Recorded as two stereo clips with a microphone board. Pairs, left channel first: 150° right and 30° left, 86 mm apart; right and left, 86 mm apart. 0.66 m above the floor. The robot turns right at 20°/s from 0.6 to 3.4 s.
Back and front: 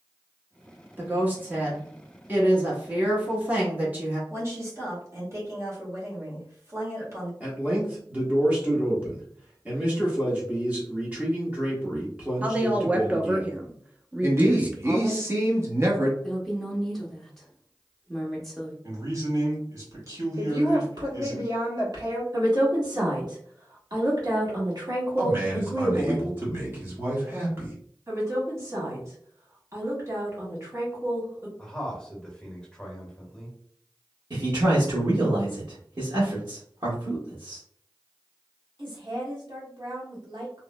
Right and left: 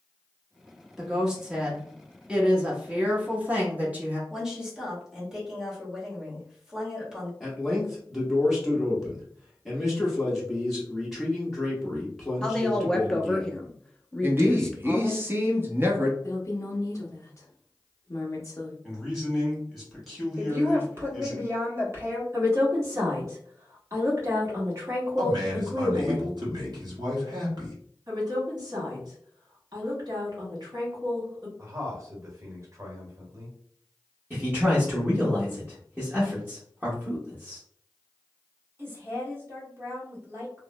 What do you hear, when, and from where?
1.0 s a woman speaking: 5° left, 1.0 m; by 4.2 s 55° left, 1.0 m
4.3 s a woman speaking: 10° left, 1.2 m
7.4 s a man speaking: 10° left, 1.0 m
12.4 s a woman speaking: 20° right, 0.5 m
14.2 s a man speaking: 50° left, 0.6 m
16.2 s a woman speaking: 65° right, 0.6 m
18.8 s a man speaking: 5° left, 1.5 m
20.4 s a woman speaking: 35° left, 1.7 m
22.3 s a woman speaking: 45° left, 1.5 m
25.2 s a man speaking: 85° left, 1.3 m
28.1 s a woman speaking: 75° left, 1.4 m
31.6 s a man speaking: 130° left, 1.0 m
34.3 s a man speaking: 25° left, 1.2 m
38.8 s a woman speaking: 30° left, 1.4 m